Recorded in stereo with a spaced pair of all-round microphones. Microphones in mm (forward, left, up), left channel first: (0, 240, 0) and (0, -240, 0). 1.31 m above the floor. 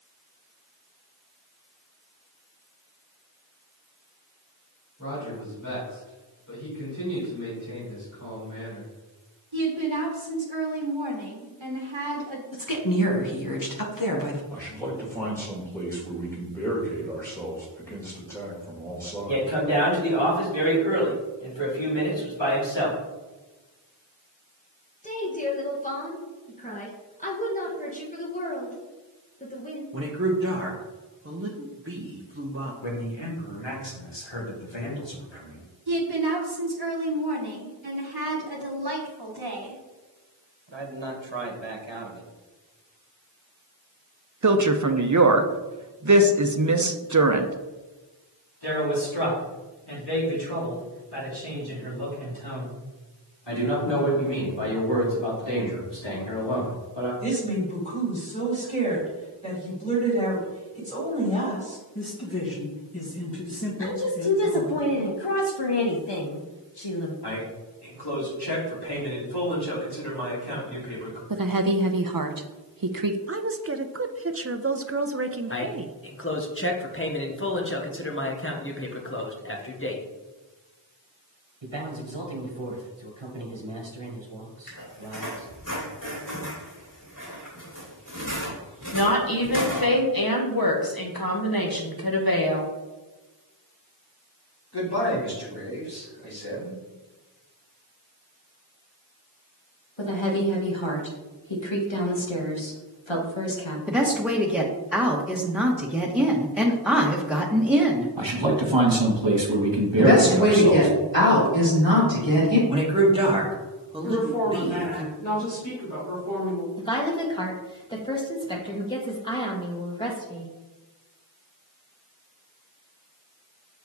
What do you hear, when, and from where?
5.0 s a man speaking: 40° left (ahead or behind), 3.5 m
9.5 s a woman speaking: 70° right (ahead or behind), 1.2 m
12.5 s a woman speaking: 45° left (ahead or behind), 1.4 m
14.5 s a man speaking: 5° left (ahead or behind), 2 m
19.3 s a man speaking: 70° left (ahead or behind), 3.5 m
25.0 s a woman speaking: 15° left (ahead or behind), 1.5 m
29.9 s a man speaking: 30° right (ahead or behind), 0.8 m
32.8 s a man speaking: 75° left (ahead or behind), 1.7 m
35.9 s a woman speaking: 55° right (ahead or behind), 1.2 m
40.7 s a man speaking: 70° right (ahead or behind), 1.3 m
44.4 s a woman speaking: 40° right (ahead or behind), 0.6 m
48.6 s a man speaking: 60° left (ahead or behind), 3 m
53.5 s a man speaking: 70° left (ahead or behind), 3 m
57.2 s a woman speaking: 15° left (ahead or behind), 2.5 m
62.0 s a man speaking: 30° left (ahead or behind), 1.7 m
63.8 s a woman speaking: 65° left (ahead or behind), 0.8 m
67.2 s a man speaking: 60° left (ahead or behind), 2.5 m
71.3 s a woman speaking: 50° right (ahead or behind), 0.6 m
73.3 s a woman speaking: 30° right (ahead or behind), 0.5 m
75.5 s a man speaking: 30° left (ahead or behind), 1.0 m
81.6 s a man speaking: 70° right (ahead or behind), 1.2 m
84.7 s a squeak: 45° left (ahead or behind), 2.5 m
88.9 s a woman speaking: 50° left (ahead or behind), 1.1 m
94.7 s a man speaking: 55° left (ahead or behind), 3 m
100.0 s a woman speaking: 80° left, 1.4 m
103.9 s a woman speaking: 5° right (ahead or behind), 1.0 m
108.2 s a man speaking: 70° right (ahead or behind), 1.6 m
110.0 s a woman speaking: 70° left (ahead or behind), 3.5 m
112.7 s a man speaking: 10° right (ahead or behind), 1.5 m
114.0 s a woman speaking: 65° left (ahead or behind), 3.5 m
116.8 s a woman speaking: 10° left (ahead or behind), 1.4 m